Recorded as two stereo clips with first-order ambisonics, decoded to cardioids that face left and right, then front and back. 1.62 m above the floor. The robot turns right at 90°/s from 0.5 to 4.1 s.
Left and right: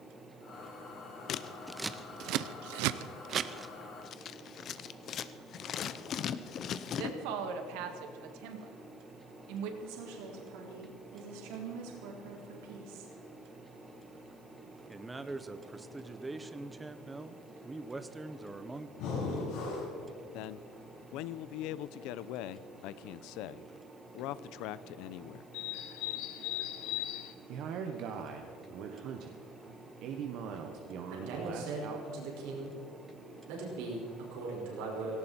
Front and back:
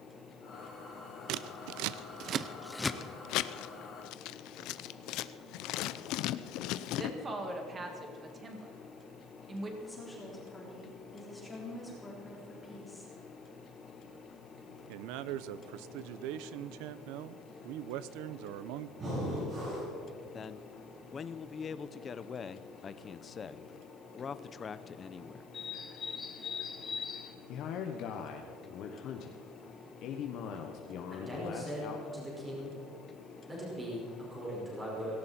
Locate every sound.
1.3 s scissors: 140° left, 0.6 m; by 7.2 s 35° left, 0.6 m
7.0 s a woman speaking: 110° right, 2 m
9.8 s a woman speaking: 85° right, 3.5 m
14.9 s a man speaking: 170° right, 0.8 m
19.0 s breathing: 120° left, 7.5 m
20.3 s a man speaking: 70° left, 0.6 m
25.5 s a bird: 70° left, 1.0 m
27.5 s a man speaking: 45° right, 1.2 m
31.1 s a man speaking: 100° right, 5.5 m